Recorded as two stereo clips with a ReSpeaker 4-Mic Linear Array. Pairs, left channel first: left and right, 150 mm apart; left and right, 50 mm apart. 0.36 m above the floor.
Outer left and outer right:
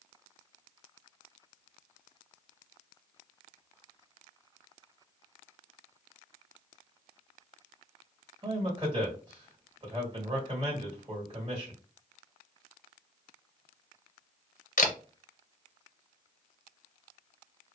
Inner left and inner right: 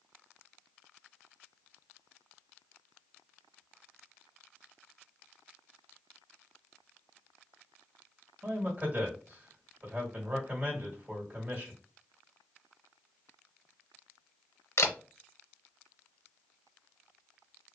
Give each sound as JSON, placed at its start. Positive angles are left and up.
{"t": 8.4, "sound": "a man speaking", "side_deg": -30, "distance_m": 1.8}
{"t": 14.8, "sound": "a camera shutter", "side_deg": 60, "distance_m": 0.6}